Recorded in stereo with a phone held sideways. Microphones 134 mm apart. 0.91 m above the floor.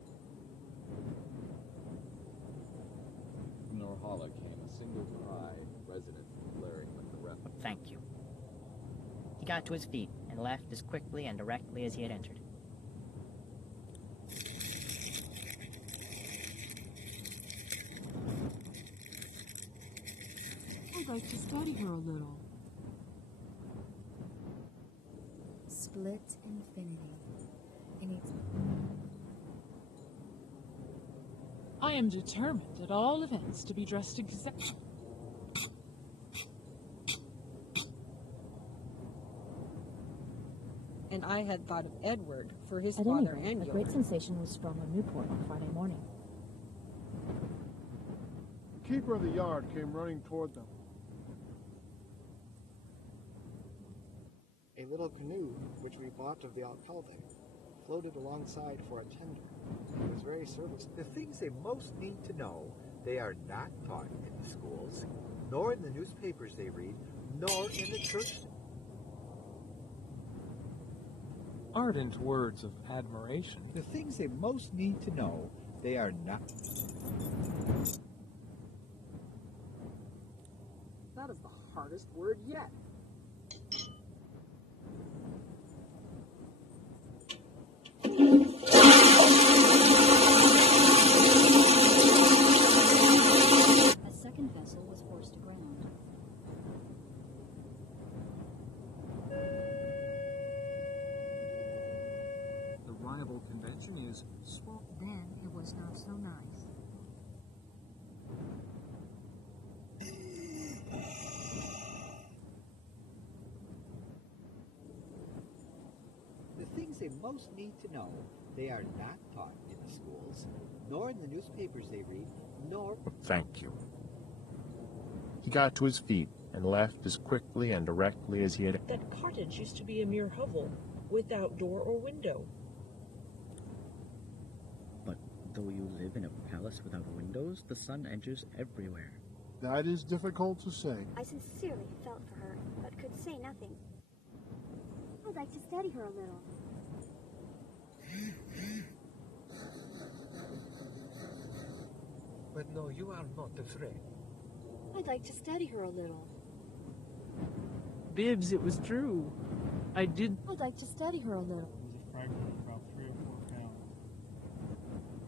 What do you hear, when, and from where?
3.7 s a man speaking: 55° left (ahead or behind); by 7.3 s 35° left (ahead or behind)
7.5 s a man speaking: 10° left (ahead or behind)
14.3 s chopping: 70° right (ahead or behind)
20.9 s a woman speaking: 40° left (ahead or behind)
25.7 s a woman speaking: 20° right (ahead or behind)
28.4 s a ringtone: 15° left (ahead or behind)
31.8 s a woman speaking: 45° left (ahead or behind)
34.6 s tape being pulled: 40° left (ahead or behind)
41.1 s a woman speaking: 45° left (ahead or behind)
43.0 s a woman speaking: 40° right (ahead or behind)
48.8 s a man speaking: centre (ahead or behind)
54.8 s a man speaking: 65° right (ahead or behind)
61.0 s a man speaking: 15° left (ahead or behind)
67.5 s dishes clattering: 65° right (ahead or behind)
71.8 s a man speaking: 35° left (ahead or behind)
73.7 s a man speaking: 60° left (ahead or behind)
76.5 s keys jangling: 60° right (ahead or behind)
81.2 s a woman speaking: 30° right (ahead or behind)
83.5 s cutlery clinking: 55° right (ahead or behind)
87.3 s a toilet flushing: 50° right (ahead or behind)
94.0 s a woman speaking: 50° right (ahead or behind)
99.3 s a flute: 80° left
102.9 s a man speaking: 25° left (ahead or behind)
104.9 s a woman speaking: 25° left (ahead or behind)
110.0 s breathing: 70° right (ahead or behind)
116.6 s a man speaking: 70° right (ahead or behind)
123.1 s a man speaking: 30° left (ahead or behind)
128.9 s a woman speaking: 75° right (ahead or behind)
135.1 s a man speaking: 15° right (ahead or behind)
139.6 s a man speaking: 30° right (ahead or behind)
141.2 s a woman speaking: 5° left (ahead or behind)
145.2 s a woman speaking: 20° right (ahead or behind)
147.9 s a phone buzzing: 80° left
149.5 s sawing: 30° right (ahead or behind)
152.5 s a man speaking: 10° right (ahead or behind)
154.9 s a woman speaking: 80° left
158.1 s a woman speaking: 5° left (ahead or behind)
160.5 s a woman speaking: 30° right (ahead or behind)
161.8 s a man speaking: 65° left (ahead or behind)